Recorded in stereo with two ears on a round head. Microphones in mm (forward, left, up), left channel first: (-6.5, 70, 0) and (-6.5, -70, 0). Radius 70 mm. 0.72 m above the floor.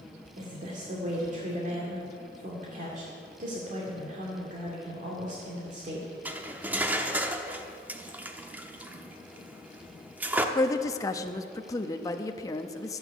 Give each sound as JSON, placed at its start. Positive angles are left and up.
{"t": 0.4, "sound": "a woman speaking", "side_deg": -50, "distance_m": 2.0}
{"t": 6.2, "sound": "cutlery clinking", "side_deg": -10, "distance_m": 0.8}
{"t": 10.6, "sound": "a woman speaking", "side_deg": 20, "distance_m": 0.7}